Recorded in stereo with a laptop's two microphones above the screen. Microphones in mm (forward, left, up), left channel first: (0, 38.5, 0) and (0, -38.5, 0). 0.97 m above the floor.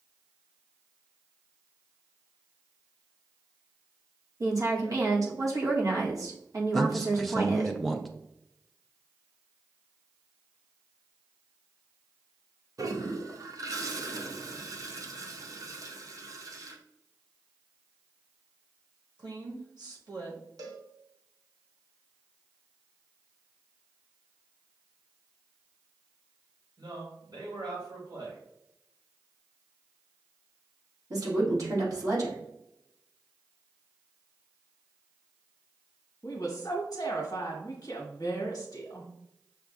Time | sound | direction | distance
4.4 | a woman speaking | 45° right (ahead or behind) | 1.4 m
6.7 | a man speaking | centre (ahead or behind) | 0.6 m
12.8 | a toilet flushing | 45° right (ahead or behind) | 0.7 m
19.2 | a woman speaking | 60° right (ahead or behind) | 1.2 m
20.6 | a cowbell | 55° right (ahead or behind) | 1.2 m
26.8 | a man speaking | 60° right (ahead or behind) | 2.5 m
31.1 | a woman speaking | 50° right (ahead or behind) | 2 m
36.2 | a woman speaking | 50° left (ahead or behind) | 1.0 m